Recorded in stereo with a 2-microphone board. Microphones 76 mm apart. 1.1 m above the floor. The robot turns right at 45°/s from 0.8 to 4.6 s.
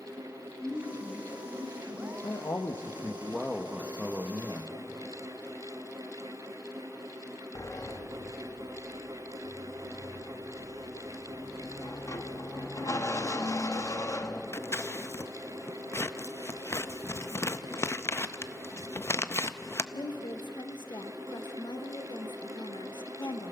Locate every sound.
0.6 s a woman speaking: 175° right, 7.5 m; by 2.1 s 115° right, 7.5 m
2.2 s a man speaking: 115° left, 0.9 m; by 4.8 s 140° right, 0.9 m
7.5 s a sliding door: 45° left (ahead or behind), 1.0 m
14.5 s scissors: 40° left (ahead or behind), 0.5 m
19.9 s a woman speaking: 85° left, 0.8 m